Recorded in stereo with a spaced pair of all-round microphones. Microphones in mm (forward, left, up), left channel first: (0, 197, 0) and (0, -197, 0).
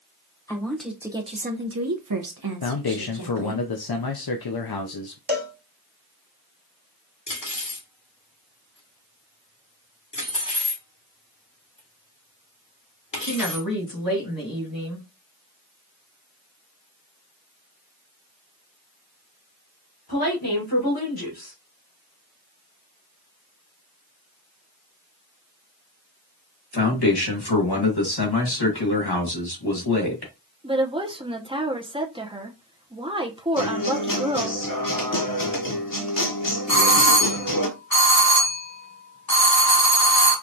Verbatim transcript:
I wanted to get you something to eat first, answered Foundation for one of the semicircular houses. She never reads late in the evening. Polite name for balloon juice. Foundation for one of the semicircular houses was laid. But a voice from the tower said to her, "Why, poor unlucky girl?"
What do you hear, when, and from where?
0.5 s a woman speaking: 10° left (ahead or behind), 1.0 m; by 3.6 s 75° right (ahead or behind), 1.2 m
2.6 s a man speaking: 75° left (ahead or behind), 0.5 m
5.3 s a cowbell: 25° right (ahead or behind), 0.9 m
7.3 s cutlery clinking: 55° left (ahead or behind), 1.4 m
13.2 s a woman speaking: 60° left (ahead or behind), 1.7 m
20.1 s a woman speaking: 70° left (ahead or behind), 1.4 m
26.7 s a man speaking: 85° left, 1.2 m
30.6 s a woman speaking: 15° right (ahead or behind), 0.7 m
33.6 s a guitar: 60° left (ahead or behind), 0.9 m
36.7 s a doorbell: 65° left (ahead or behind), 1.8 m